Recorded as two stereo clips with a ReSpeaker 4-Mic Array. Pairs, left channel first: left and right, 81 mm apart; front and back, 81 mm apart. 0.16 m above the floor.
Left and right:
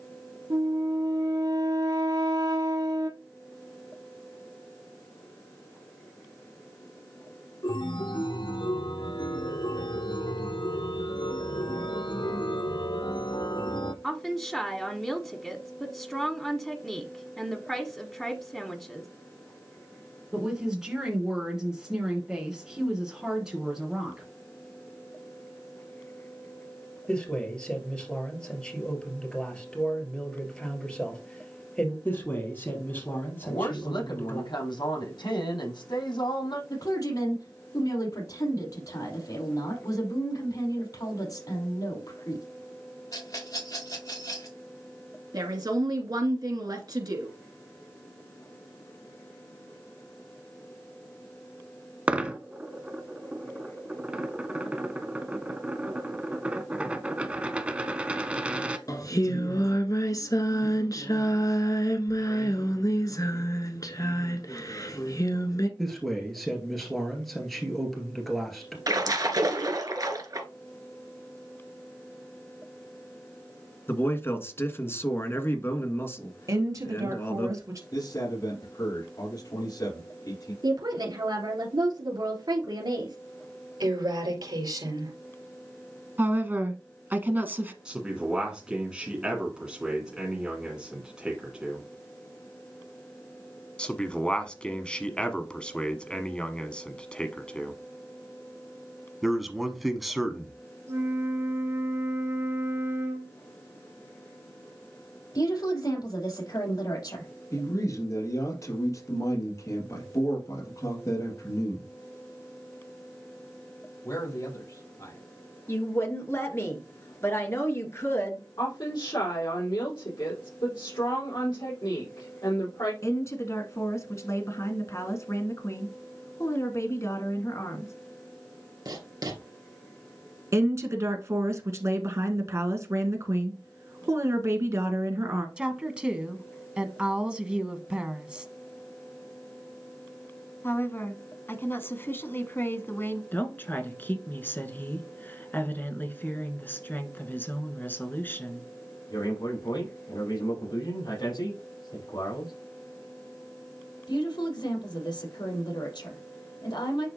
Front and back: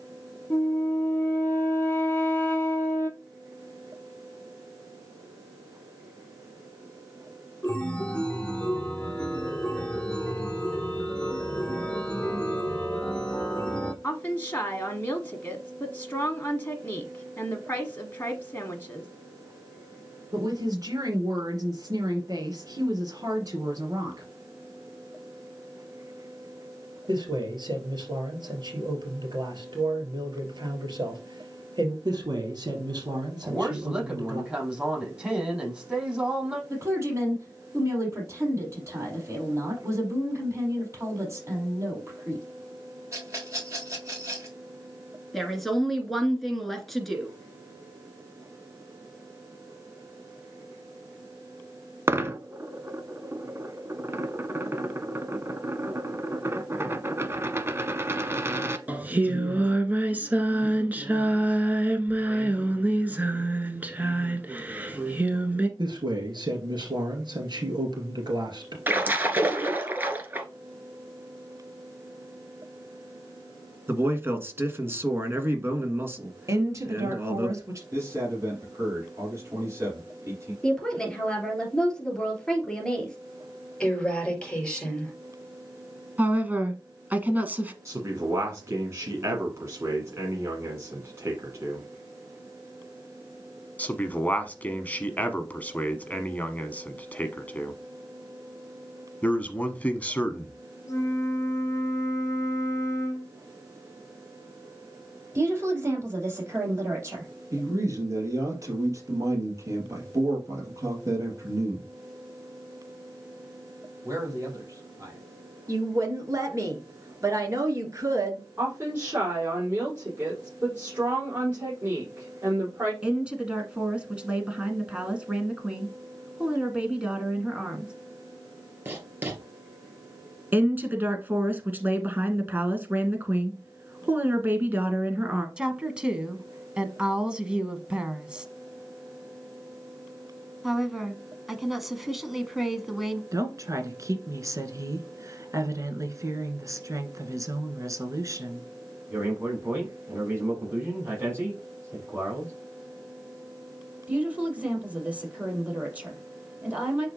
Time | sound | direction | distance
0.5 | a flute | 60° right | 1.3 m
7.6 | a chime | 80° left | 1.1 m
14.0 | a woman speaking | straight ahead | 1.2 m
20.3 | a woman speaking | 170° right | 2.5 m
27.1 | a man speaking | 170° left | 3 m
32.0 | a man speaking | 155° left | 4 m
33.4 | a woman speaking | 105° left | 5 m
36.7 | a woman speaking | 130° left | 6 m
43.1 | a rattle | 130° left | 5.5 m
45.3 | a woman speaking | 85° right | 2 m
52.1 | a dropped coin | 155° right | 0.8 m
58.9 | singing | 115° left | 1.1 m
65.8 | a man speaking | straight behind | 2.5 m
68.9 | a splash | 120° right | 1.4 m
73.9 | a man speaking | 135° left | 1.7 m
76.5 | a woman speaking | 130° right | 3 m
77.9 | a man speaking | 130° left | 5.5 m
80.6 | a woman speaking | 80° right | 3 m
83.8 | a woman speaking | 75° right | 4 m
86.2 | a woman speaking | 130° right | 1.3 m
87.8 | a man speaking | 165° right | 1.9 m
93.8 | a man speaking | 35° left | 1.1 m
99.2 | a man speaking | 5° right | 1.1 m
100.9 | a flute | 45° right | 2 m
105.3 | a woman speaking | 125° left | 5.5 m
107.5 | a man speaking | 135° left | 3.5 m
114.0 | a man speaking | 135° left | 4.5 m
115.7 | a woman speaking | 140° left | 2.5 m
118.6 | a woman speaking | 120° left | 5 m
123.0 | a woman speaking | 115° left | 1.3 m
128.8 | writing | 120° right | 2 m
130.5 | a woman speaking | 125° right | 1.6 m
135.6 | a woman speaking | 135° right | 1.0 m
140.6 | a woman speaking | 100° left | 1.2 m
143.3 | a woman speaking | 150° left | 1.6 m
149.1 | a man speaking | 120° left | 6 m
154.1 | a woman speaking | 110° left | 4 m